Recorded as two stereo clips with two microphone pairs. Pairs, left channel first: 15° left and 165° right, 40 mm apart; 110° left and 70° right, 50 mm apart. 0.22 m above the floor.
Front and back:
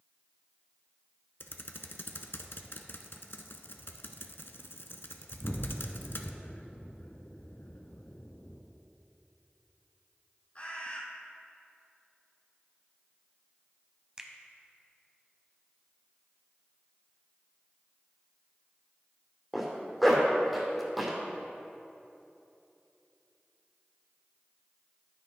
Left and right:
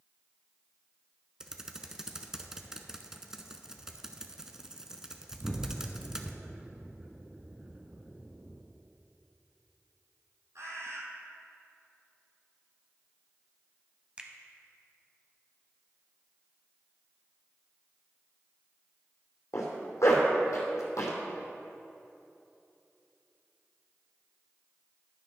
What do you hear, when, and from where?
1.4 s typing on a keyboard: 10° left, 0.6 m
5.3 s an explosion: 10° right, 1.1 m
10.6 s a bird: 40° right, 1.3 m
14.2 s a finger snap: 115° right, 0.8 m
19.5 s a zipper: 110° left, 2.5 m